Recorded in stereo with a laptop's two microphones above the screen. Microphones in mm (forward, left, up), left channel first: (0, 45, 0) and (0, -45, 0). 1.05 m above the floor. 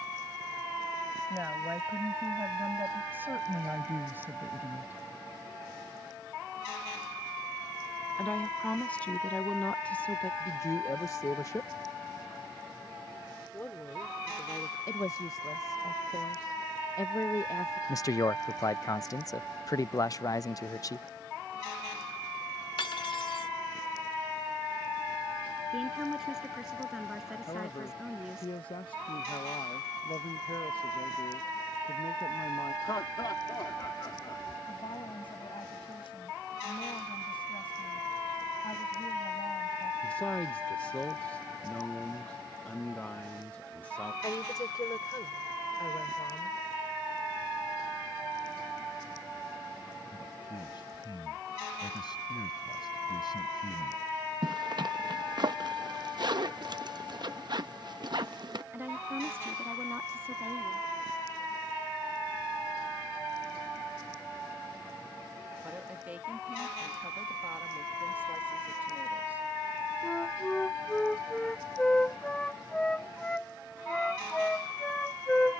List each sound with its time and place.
1.3 s a woman speaking: 20° right (ahead or behind); by 3.0 s 40° right (ahead or behind)
3.1 s a woman speaking: 20° right (ahead or behind)
8.2 s a woman speaking: 15° left (ahead or behind)
10.4 s a man speaking: 35° left (ahead or behind)
13.5 s a woman speaking: 20° left (ahead or behind)
14.9 s a woman speaking: 40° left (ahead or behind)
17.9 s a man speaking: 40° left (ahead or behind)
22.8 s cutlery clinking: 70° left (ahead or behind)
25.7 s a woman speaking: 5° right (ahead or behind)
27.5 s a man speaking: 70° left (ahead or behind)
32.8 s laughter: 55° left (ahead or behind)
34.7 s a woman speaking: 75° left (ahead or behind)
40.0 s a man speaking: 15° left (ahead or behind)
44.2 s a woman speaking: 45° left (ahead or behind)
50.1 s a man speaking: 55° left (ahead or behind)
54.4 s a zipper: 55° right (ahead or behind)
58.7 s a woman speaking: 25° right (ahead or behind)
65.6 s a woman speaking: 20° right (ahead or behind)
70.0 s a flute: 10° left (ahead or behind)